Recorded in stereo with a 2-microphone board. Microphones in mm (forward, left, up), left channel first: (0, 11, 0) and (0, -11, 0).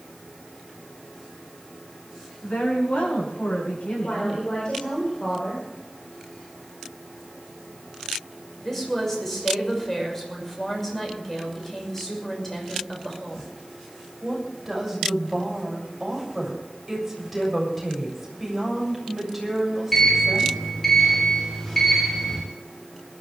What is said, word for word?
Very well for a beginning. Why don't you like to tell me, Father? This was the state of affairs when Florence Nightingale became the superintendent of the home. What does the bar offer its devotees beyond material success?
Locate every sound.
2.4 s a woman speaking: 80° left, 8 m; by 4.4 s 90° left, 9 m
4.0 s a woman speaking: 45° left (ahead or behind), 4.5 m
8.6 s a woman speaking: 20° left (ahead or behind), 6.5 m
14.2 s a woman speaking: centre (ahead or behind), 7 m
19.9 s a sliding door: 20° left (ahead or behind), 7 m